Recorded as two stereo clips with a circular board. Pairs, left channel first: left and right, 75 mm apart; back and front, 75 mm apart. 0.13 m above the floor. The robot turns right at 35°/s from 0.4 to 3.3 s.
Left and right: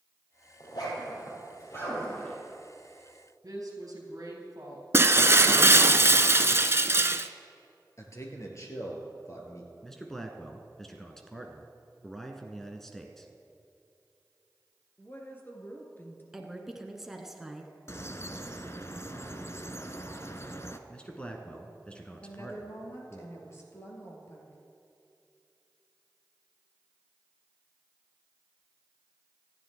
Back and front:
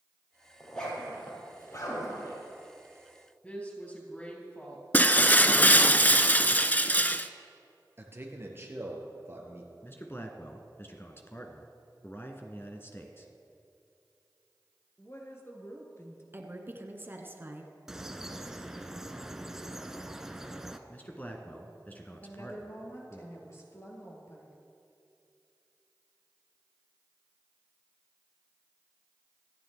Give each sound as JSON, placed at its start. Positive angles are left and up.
{"t": 0.6, "sound": "a zipper", "azimuth_deg": 95, "distance_m": 4.0}
{"t": 3.4, "sound": "a woman speaking", "azimuth_deg": -115, "distance_m": 3.0}
{"t": 4.9, "sound": "breaking glass", "azimuth_deg": -125, "distance_m": 0.6}
{"t": 8.0, "sound": "a man speaking", "azimuth_deg": 50, "distance_m": 2.5}
{"t": 9.8, "sound": "a man speaking", "azimuth_deg": 170, "distance_m": 1.3}
{"t": 15.0, "sound": "a woman speaking", "azimuth_deg": 140, "distance_m": 2.5}
{"t": 16.3, "sound": "a woman speaking", "azimuth_deg": -10, "distance_m": 1.5}
{"t": 17.9, "sound": "a bird", "azimuth_deg": 80, "distance_m": 0.8}
{"t": 20.9, "sound": "a man speaking", "azimuth_deg": 145, "distance_m": 1.8}
{"t": 22.2, "sound": "a woman speaking", "azimuth_deg": 135, "distance_m": 3.0}